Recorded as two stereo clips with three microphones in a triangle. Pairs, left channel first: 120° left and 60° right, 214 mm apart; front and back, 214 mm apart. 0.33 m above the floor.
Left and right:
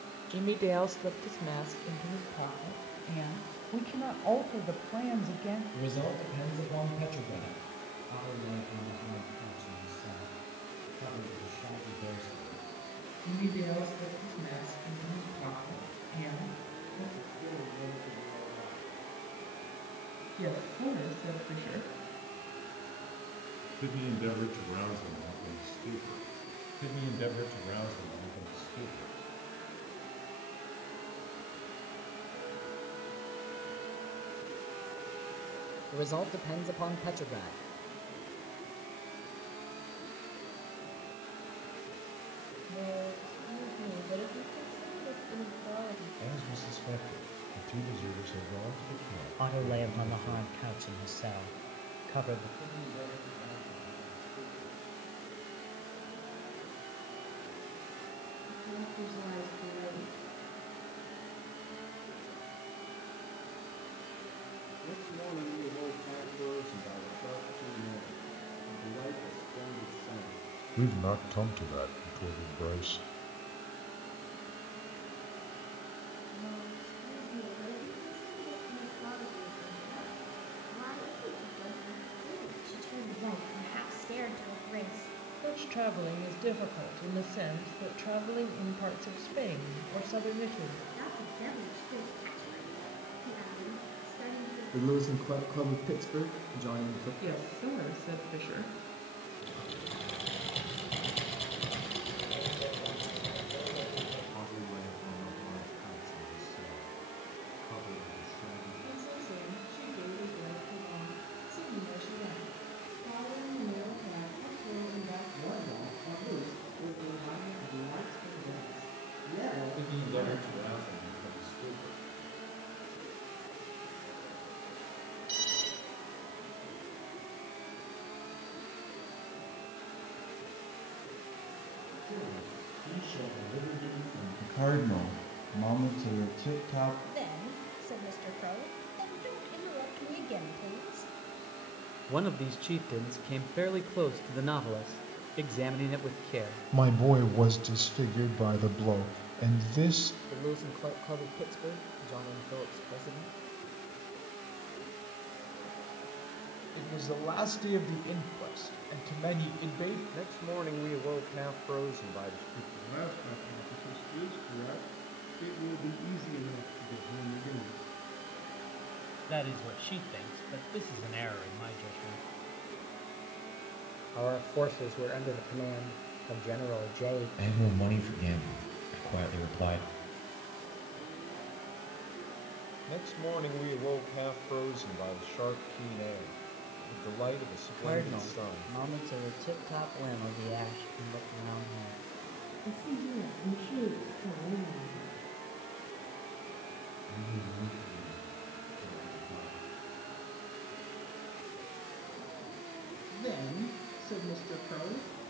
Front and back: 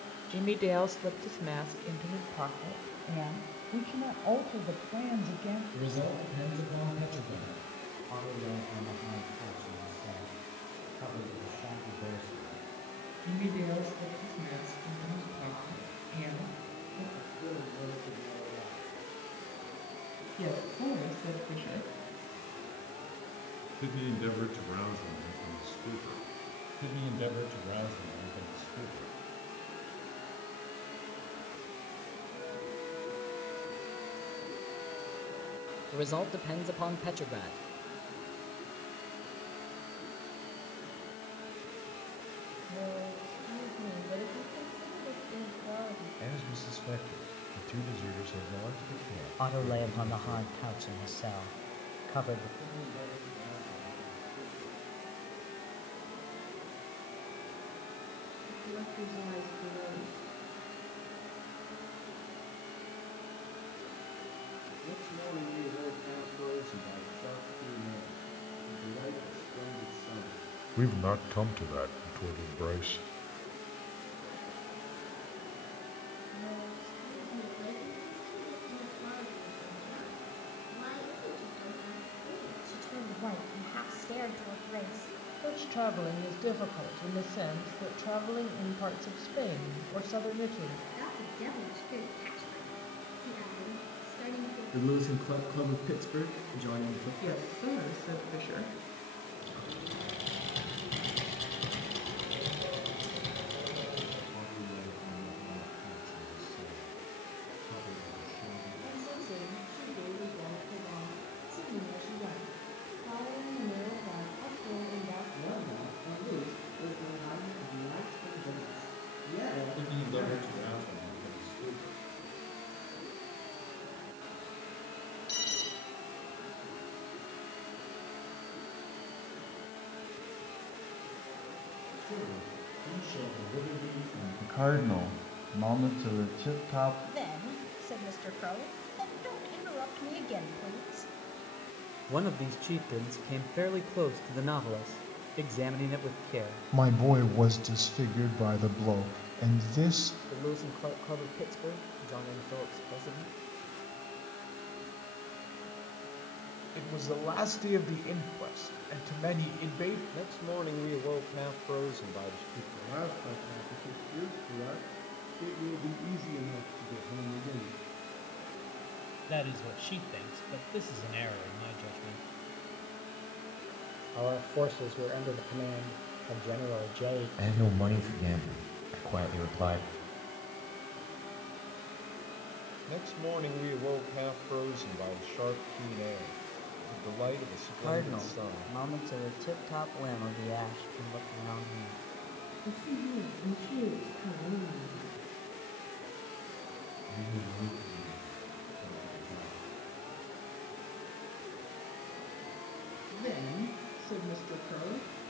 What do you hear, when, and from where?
0.3 s a woman speaking: 75° right, 1.0 m; by 3.5 s 105° left, 1.9 m
3.7 s a woman speaking: 145° right, 1.5 m
5.7 s a man speaking: 165° left, 8 m
8.1 s a man speaking: 100° right, 8 m
13.2 s a woman speaking: 145° left, 7.5 m
17.1 s a man speaking: 60° right, 5.5 m
20.4 s a woman speaking: 45° right, 3 m
23.8 s a man speaking: 20° right, 3 m
26.8 s a man speaking: 140° left, 2 m
32.3 s a flute: 75° right, 9 m
35.9 s a man speaking: 90° left, 1.2 m
42.7 s a woman speaking: 115° right, 1.9 m
46.2 s a man speaking: 85° right, 1.6 m
49.4 s a man speaking: 55° right, 1.2 m
52.6 s a man speaking: 120° right, 7 m
58.5 s a woman speaking: 100° right, 5 m
64.8 s a man speaking: 50° left, 5 m
70.8 s a man speaking: 80° left, 1.2 m
76.3 s a woman speaking: 15° left, 4 m
82.7 s a woman speaking: 70° right, 2 m
85.4 s a woman speaking: 60° right, 2.0 m
91.0 s a woman speaking: 40° right, 5 m
94.7 s a man speaking: 10° left, 3.5 m
97.2 s a woman speaking: 25° right, 4 m
99.4 s typing on a keyboard: straight behind, 7 m
104.3 s a man speaking: 45° left, 4 m
108.8 s a woman speaking: 100° right, 9.5 m
115.3 s a man speaking: 40° right, 6.5 m
119.8 s a man speaking: 25° right, 7.5 m
125.3 s an alarm: 40° right, 10 m
132.1 s a man speaking: 75° right, 10 m
134.4 s a man speaking: 100° left, 2.0 m
137.0 s a woman speaking: 95° right, 2 m
142.1 s a man speaking: 130° right, 0.8 m
146.7 s a man speaking: 115° right, 1.2 m
150.3 s a man speaking: 45° right, 1.1 m
156.8 s a man speaking: 65° left, 1.6 m
160.1 s a man speaking: straight ahead, 0.9 m
162.6 s a man speaking: 105° left, 4 m
169.3 s a man speaking: 40° left, 1.4 m
174.2 s a man speaking: 175° left, 0.9 m
177.4 s a man speaking: 115° left, 1.6 m
182.9 s a man speaking: 155° left, 1.3 m
187.7 s a man speaking: 55° right, 1.1 m
192.7 s a woman speaking: 45° left, 6 m
197.1 s a man speaking: 55° right, 6.5 m
203.1 s a woman speaking: 50° left, 4.5 m